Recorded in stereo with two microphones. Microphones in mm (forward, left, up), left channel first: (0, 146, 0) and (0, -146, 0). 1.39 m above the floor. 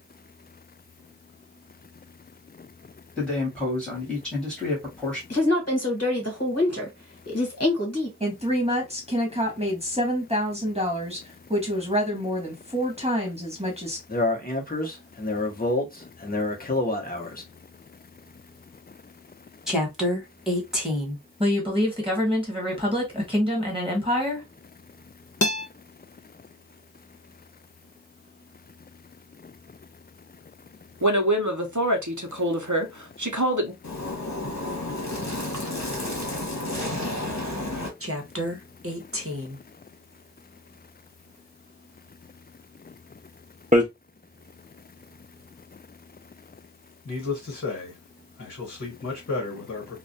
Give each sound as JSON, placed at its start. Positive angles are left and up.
{"t": 3.2, "sound": "a man speaking", "side_deg": 5, "distance_m": 1.1}
{"t": 5.3, "sound": "a woman speaking", "side_deg": 55, "distance_m": 1.2}
{"t": 8.2, "sound": "a woman speaking", "side_deg": -20, "distance_m": 0.8}
{"t": 14.1, "sound": "a man speaking", "side_deg": 30, "distance_m": 0.7}
{"t": 19.7, "sound": "a woman speaking", "side_deg": 0, "distance_m": 1.2}
{"t": 21.4, "sound": "a woman speaking", "side_deg": -20, "distance_m": 1.3}
{"t": 25.4, "sound": "a guitar", "side_deg": 60, "distance_m": 0.7}
{"t": 31.0, "sound": "a woman speaking", "side_deg": -80, "distance_m": 0.6}
{"t": 33.8, "sound": "a zipper", "side_deg": 70, "distance_m": 0.9}
{"t": 38.0, "sound": "a woman speaking", "side_deg": -50, "distance_m": 0.8}
{"t": 43.7, "sound": "hammering", "side_deg": -25, "distance_m": 0.7}
{"t": 47.0, "sound": "a man speaking", "side_deg": 50, "distance_m": 1.1}